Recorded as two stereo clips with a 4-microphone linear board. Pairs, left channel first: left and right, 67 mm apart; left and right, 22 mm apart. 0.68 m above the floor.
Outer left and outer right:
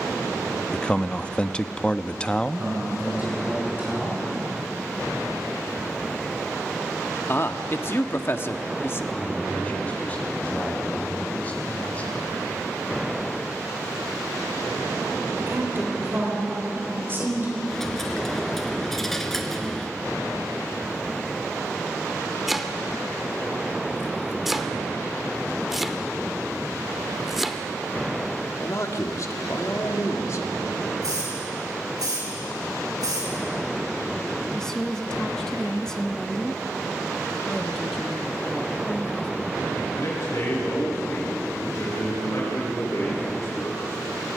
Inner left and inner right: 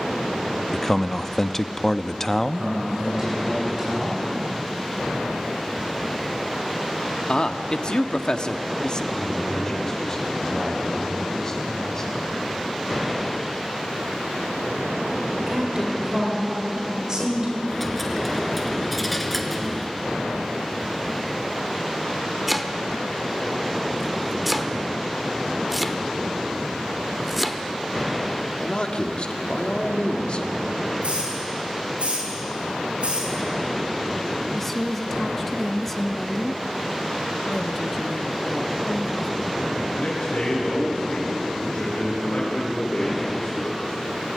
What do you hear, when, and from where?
0.7 s a man speaking: 15° left (ahead or behind), 0.5 m
2.5 s a man speaking: 30° right (ahead or behind), 9.5 m
7.3 s a man speaking: 40° left (ahead or behind), 1.0 m
9.1 s a man speaking: 20° left (ahead or behind), 4 m
15.4 s a woman speaking: 35° right (ahead or behind), 3.5 m
17.7 s a dropped coin: 5° left (ahead or behind), 1.8 m
22.5 s chopping: centre (ahead or behind), 1.0 m
28.6 s a man speaking: 55° left (ahead or behind), 1.7 m
31.0 s a hiss: 80° right, 8.5 m
34.5 s a woman speaking: 10° left (ahead or behind), 1.1 m
39.9 s a man speaking: 35° left (ahead or behind), 6.5 m